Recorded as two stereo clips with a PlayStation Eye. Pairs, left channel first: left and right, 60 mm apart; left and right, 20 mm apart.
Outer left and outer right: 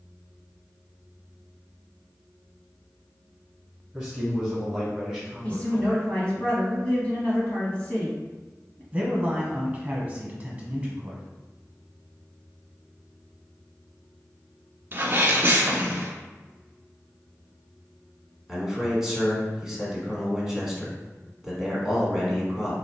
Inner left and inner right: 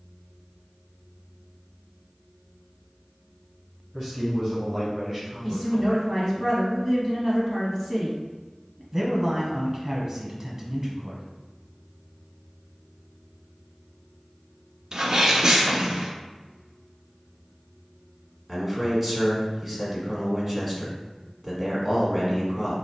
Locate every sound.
3.9 s a man speaking: 5° right (ahead or behind), 1.9 m; by 6.4 s 10° right (ahead or behind), 1.2 m
5.4 s a woman speaking: 20° left (ahead or behind), 1.5 m
8.9 s a man speaking: 20° right (ahead or behind), 1.1 m
14.9 s a sneeze: 30° right (ahead or behind), 1.4 m
18.5 s a man speaking: 10° right (ahead or behind), 1.3 m